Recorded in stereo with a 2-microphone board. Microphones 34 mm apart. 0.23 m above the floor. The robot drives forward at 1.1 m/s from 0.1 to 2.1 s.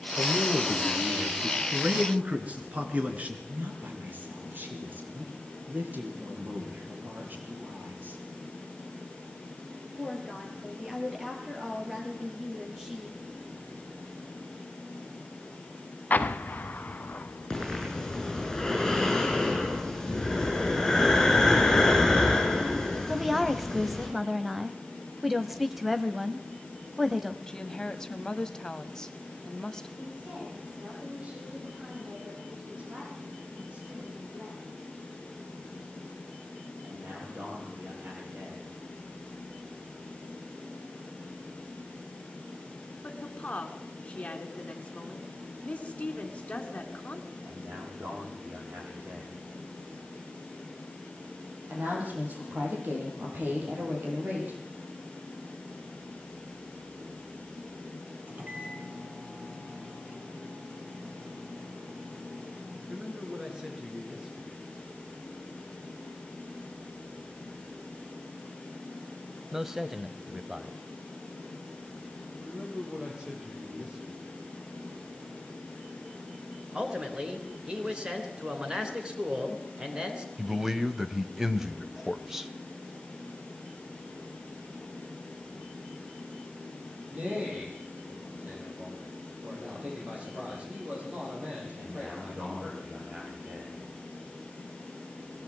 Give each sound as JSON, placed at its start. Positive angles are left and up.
{"t": 0.2, "sound": "a man speaking", "side_deg": -70, "distance_m": 3.5}
{"t": 1.7, "sound": "a man speaking", "side_deg": -55, "distance_m": 3.0}
{"t": 3.5, "sound": "a woman speaking", "side_deg": -70, "distance_m": 5.0}
{"t": 9.8, "sound": "a woman speaking", "side_deg": -15, "distance_m": 4.5}
{"t": 16.1, "sound": "an explosion", "side_deg": 55, "distance_m": 0.6}
{"t": 17.5, "sound": "breathing", "side_deg": 15, "distance_m": 7.5}
{"t": 23.1, "sound": "a woman speaking", "side_deg": -5, "distance_m": 1.0}
{"t": 27.5, "sound": "a woman speaking", "side_deg": 20, "distance_m": 1.2}
{"t": 30.0, "sound": "a woman speaking", "side_deg": -40, "distance_m": 8.0}
{"t": 36.8, "sound": "a man speaking", "side_deg": -80, "distance_m": 7.0}
{"t": 43.0, "sound": "a woman speaking", "side_deg": 40, "distance_m": 2.5}
{"t": 47.5, "sound": "a man speaking", "side_deg": -75, "distance_m": 7.0}
{"t": 51.7, "sound": "a woman speaking", "side_deg": -70, "distance_m": 8.0}
{"t": 58.3, "sound": "a microwave", "side_deg": -50, "distance_m": 4.0}
{"t": 62.9, "sound": "a man speaking", "side_deg": -15, "distance_m": 4.0}
{"t": 69.5, "sound": "a man speaking", "side_deg": -10, "distance_m": 1.0}
{"t": 72.5, "sound": "a man speaking", "side_deg": -20, "distance_m": 5.5}
{"t": 76.7, "sound": "a man speaking", "side_deg": -25, "distance_m": 3.5}
{"t": 80.4, "sound": "a man speaking", "side_deg": -15, "distance_m": 1.1}
{"t": 87.1, "sound": "a man speaking", "side_deg": -45, "distance_m": 9.0}
{"t": 91.8, "sound": "a man speaking", "side_deg": -40, "distance_m": 7.5}